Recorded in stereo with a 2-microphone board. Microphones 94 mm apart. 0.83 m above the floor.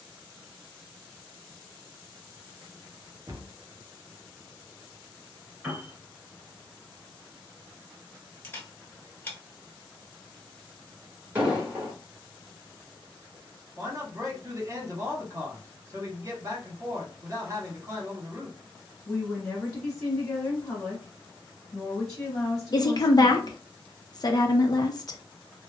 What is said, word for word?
Why not break through the ends of all the cars so we can get back and forth without having to climb over the roof? We were never to be seen together in public, nor would she allow us to... Is he come back? Said Adam at last.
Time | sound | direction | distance
3.3 | a cupboard door | 35° right (ahead or behind) | 0.6 m
5.6 | a piano | 15° right (ahead or behind) | 1.5 m
8.4 | a camera shutter | 25° left (ahead or behind) | 1.1 m
11.3 | an explosion | 20° right (ahead or behind) | 1.4 m
13.8 | a man speaking | 35° right (ahead or behind) | 1.1 m
19.1 | a woman speaking | 10° left (ahead or behind) | 1.7 m
22.7 | a woman speaking | 45° left (ahead or behind) | 0.6 m